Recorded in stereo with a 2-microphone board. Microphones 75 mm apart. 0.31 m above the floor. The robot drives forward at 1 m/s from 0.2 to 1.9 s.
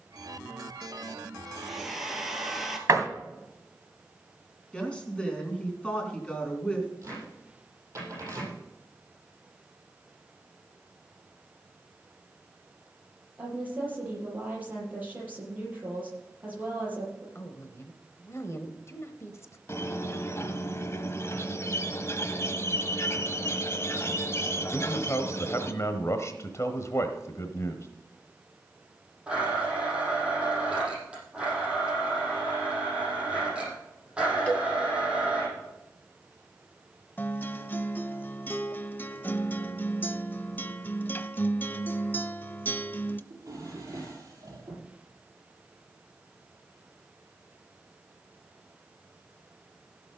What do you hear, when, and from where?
1.5 s a hair dryer: 5° right (ahead or behind), 2.5 m
2.9 s a door slam: 45° right (ahead or behind), 1.8 m
4.7 s a woman speaking: 15° left (ahead or behind), 3.5 m
7.0 s a cupboard door: 40° right (ahead or behind), 8 m
13.4 s a woman speaking: 25° right (ahead or behind), 6.5 m
17.4 s a woman speaking: 40° left (ahead or behind), 1.2 m
19.7 s a squeak: 40° left (ahead or behind), 1.1 m
24.7 s a man speaking: 40° left (ahead or behind), 1.2 m
29.3 s a blender: 15° right (ahead or behind), 6.5 m
34.5 s a cowbell: 15° left (ahead or behind), 3 m
37.2 s a guitar: 30° left (ahead or behind), 0.6 m
43.3 s a drawer: 40° right (ahead or behind), 5.5 m